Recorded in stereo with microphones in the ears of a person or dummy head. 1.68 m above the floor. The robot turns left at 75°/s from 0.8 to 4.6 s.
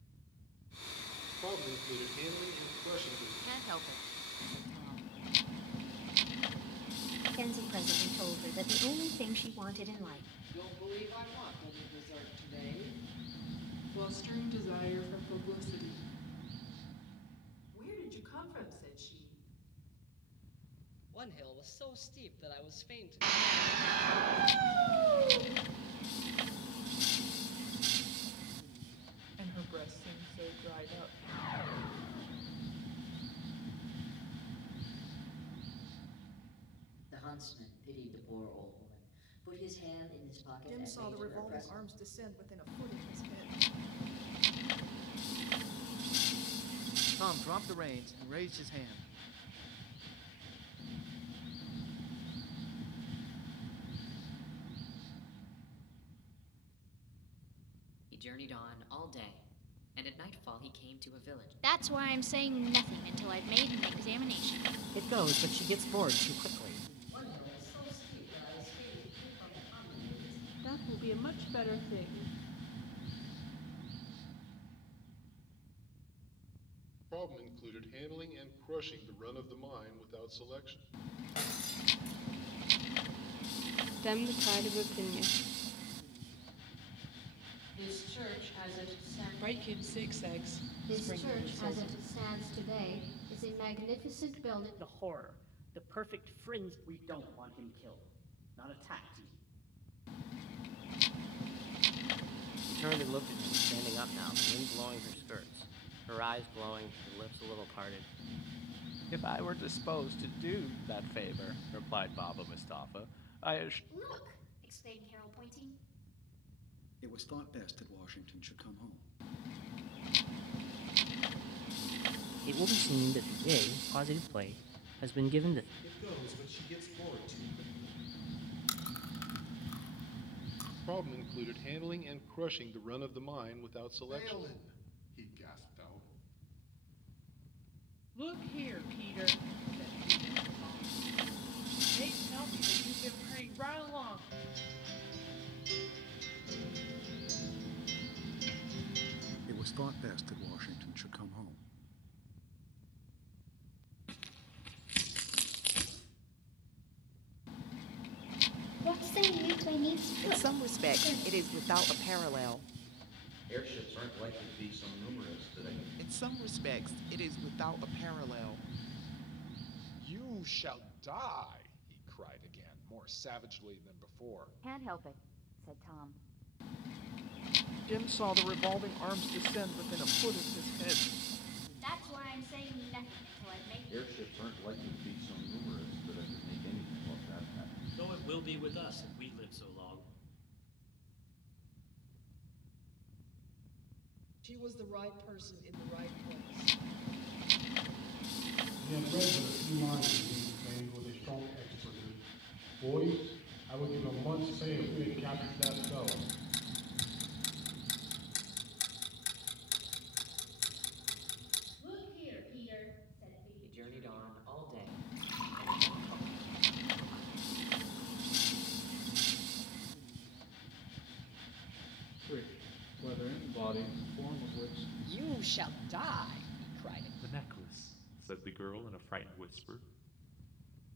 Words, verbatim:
Problem included handling and flushing the... Can't help it. Mackenzie presently told her that the only thing she wanted in life... Don't believe I want little dessert today. Fostering desire for publicity. Where did you come from, said she. One hill was so steep that I was faint. And her breast seemed so dried up. The huntsman pitied the poor old woman, put his hand in his pocket, Jim and saw the revolving arms descend within a foot of his head. Tom dropped the reins and raised his hand. He journeyed on all day, and at nightfall he came to a village. That's why I'm saying nothing until I've made an examination. It goes, but she gets bored too quickly. That will be a much better thing. Problem included handling and crushing the run of the mine without selection. Stem the tide of opinion. This church, as it stands... Break in zigzags. This church, as it stands today, is a magnificent building. The horror, the perfect fringe. We don't want him killed, not attacked. She turned and looked at him, standing up now, the wind blowing her skirts, her eyes glowing, her lips a little parted. If I were disposed to do that favor, replied Baba Mustafa, I ass- Look! Exclaimed Harold, pointing. It was thought best that Washington should come home. It will be seen that the A positive play has been given to... It goes, but she gets bored too quickly. Problem included handling and crushing the run of the mine without selection. Alan, he gasped out. Look here, Peter, said Peter. They tell me that you've been praying right along. It was thought best that Washington should come home. What's the new Chinese trip? In some respects, it is without a parallel. Airships aren't likely to be so numerous today. In some respects, it is without a parallel. You shall die, he cried again, more savagely than before. Can't help it, said Tom. Jim saw the revolving arms descend within a foot of his head. That's why I'm saying nothing until I make... Airships aren't likely to be so numerous that I could make anything like that happen. So it will be with us if we live so long. She was the right person in the right place. We have read that a few lines of these men with a strong expertise. Boys, I would give a month's pay if we had captured that fellow. Look here, Peter, said he. He journeyed on all day. Quick, whether in the body, the form of which... You shall die, he cried. The necklace, said the girl in a frightened whisper.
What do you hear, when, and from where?
1.4 s a man speaking: 5° left, 4.5 m; by 3.3 s 140° right, 4.5 m
3.4 s a woman speaking: 50° right (ahead or behind), 1.0 m; by 5.1 s 30° right (ahead or behind), 1.0 m
7.4 s a woman speaking: 20° right (ahead or behind), 2.5 m
10.5 s a woman speaking: 50° left (ahead or behind), 3 m
13.9 s a woman speaking: 85° left, 3.5 m
17.7 s a woman speaking: 75° left (ahead or behind), 6 m
21.1 s a man speaking: 40° left (ahead or behind), 1.8 m
23.2 s a scream: 45° right (ahead or behind), 1.8 m
29.4 s a woman speaking: 35° right (ahead or behind), 2.5 m
31.2 s a whoosh: 20° left (ahead or behind), 0.6 m
37.1 s a man speaking: 60° left (ahead or behind), 5.5 m
40.7 s a woman speaking: 55° right (ahead or behind), 2.5 m
47.2 s a man speaking: 60° right (ahead or behind), 0.6 m
58.1 s a man speaking: 60° left (ahead or behind), 2.5 m
61.6 s a woman speaking: 70° right (ahead or behind), 0.8 m
65.0 s a man speaking: 30° right (ahead or behind), 0.9 m
67.1 s a man speaking: 90° left, 8.5 m
70.6 s a woman speaking: 90° left, 1.2 m
77.1 s a man speaking: 5° right (ahead or behind), 5.5 m
81.3 s breaking glass: 40° left (ahead or behind), 5.5 m
84.0 s a woman speaking: 10° right (ahead or behind), 0.8 m
87.8 s a woman speaking: 25° left (ahead or behind), 9.5 m
89.4 s a woman speaking: 40° right (ahead or behind), 3 m
90.9 s a woman speaking: 90° right, 1.8 m
94.8 s a man speaking: 15° right (ahead or behind), 1.5 m
96.9 s a man speaking: 15° right (ahead or behind), 3 m
102.7 s a man speaking: 10° right (ahead or behind), 0.7 m
109.1 s a man speaking: 15° left (ahead or behind), 0.5 m
113.9 s a woman speaking: 45° left (ahead or behind), 4 m
117.0 s a man speaking: 60° left (ahead or behind), 2 m
122.5 s a man speaking: 35° right (ahead or behind), 0.6 m
125.8 s a man speaking: 55° left (ahead or behind), 7 m
128.7 s chewing: 10° left (ahead or behind), 1.7 m
130.9 s a man speaking: 10° right (ahead or behind), 1.3 m
134.1 s a man speaking: 60° left (ahead or behind), 3.5 m
138.2 s a woman speaking: 5° left (ahead or behind), 2.5 m
144.3 s a guitar: 60° right (ahead or behind), 6.5 m
149.5 s a man speaking: 65° right (ahead or behind), 0.7 m
154.1 s tearing paper: 10° left (ahead or behind), 2.5 m
158.8 s a woman speaking: 35° left (ahead or behind), 2.5 m
160.2 s a woman speaking: 45° right (ahead or behind), 0.5 m
163.5 s a man speaking: 10° left (ahead or behind), 6.5 m
166.0 s a woman speaking: 60° right (ahead or behind), 0.8 m
170.0 s a man speaking: 20° right (ahead or behind), 1.5 m
174.6 s a woman speaking: 10° right (ahead or behind), 0.7 m
177.9 s a woman speaking: 10° left (ahead or behind), 0.6 m
181.8 s a woman speaking: 5° left (ahead or behind), 5 m
183.9 s a man speaking: 20° left (ahead or behind), 3 m
188.0 s a man speaking: 70° left (ahead or behind), 2.5 m
194.4 s a woman speaking: 50° right (ahead or behind), 6.5 m
198.8 s a man speaking: centre (ahead or behind), 8.5 m
205.6 s ticking: 60° left (ahead or behind), 4.5 m
211.8 s a woman speaking: 50° left (ahead or behind), 8.5 m
213.6 s a man speaking: 35° right (ahead or behind), 6.5 m
215.2 s a splash: 25° left (ahead or behind), 3.5 m
222.3 s a man speaking: 30° left (ahead or behind), 3 m
225.0 s a man speaking: 25° right (ahead or behind), 1.5 m
227.2 s a man speaking: 10° left (ahead or behind), 1.1 m